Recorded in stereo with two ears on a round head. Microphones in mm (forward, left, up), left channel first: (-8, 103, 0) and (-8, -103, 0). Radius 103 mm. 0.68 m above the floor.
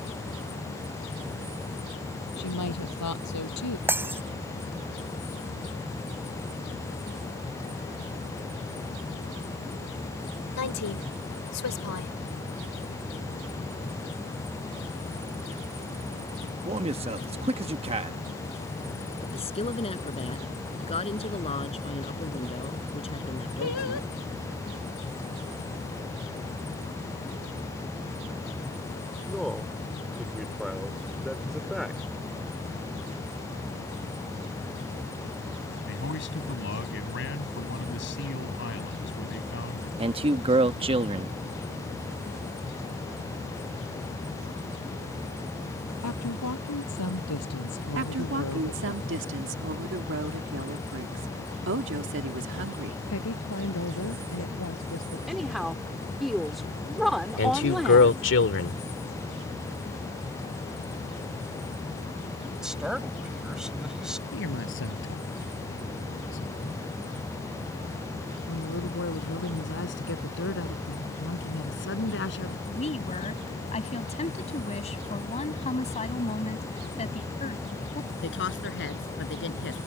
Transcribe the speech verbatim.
She might have thought so too. nineteen. Swiss pie. Warm yourself as quick as you can. With the skill of an acrobat, he got into the lodge by an upper window, which had been left open. No, agreed Files. That is a fact. They hoisted the log and ran for one of the Seal Islands where they found her. And two girl children. After walking some distance After walking road, some distance over the road of yellow bricks, Ojo said he was hungry. Peggy climbed over and at once whispered, "Anyhow, eels run and on two land." Girl children. It startled Peter so that he screamed. The little boy was rubbing his eyes to get the dirt out of them. He had a sudden dash of, "We were. I feel tempted to wish for one homicidal moment that the earth..." They tossed their heads, but they didn't hesitate.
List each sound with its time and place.
2.4 s a woman speaking: 90° left
3.9 s breaking glass: 10° right (ahead or behind)
10.6 s a woman speaking: 80° left
16.6 s a man speaking: 25° right (ahead or behind)
19.2 s a woman speaking: 25° left (ahead or behind)
23.6 s singing: 85° left
29.2 s a man speaking: centre (ahead or behind)
35.9 s a man speaking: 55° left (ahead or behind)
40.0 s a man speaking: 25° right (ahead or behind)
46.0 s a woman speaking: 80° left
48.0 s a woman speaking: 55° right (ahead or behind)
53.1 s a woman speaking: 60° left (ahead or behind)
55.3 s a woman speaking: centre (ahead or behind)
57.4 s a man speaking: 55° left (ahead or behind)
62.6 s a man speaking: 5° right (ahead or behind)
64.3 s a man speaking: 60° left (ahead or behind)
68.5 s a woman speaking: 50° left (ahead or behind)
72.7 s a woman speaking: 30° left (ahead or behind)
78.2 s a woman speaking: 55° left (ahead or behind)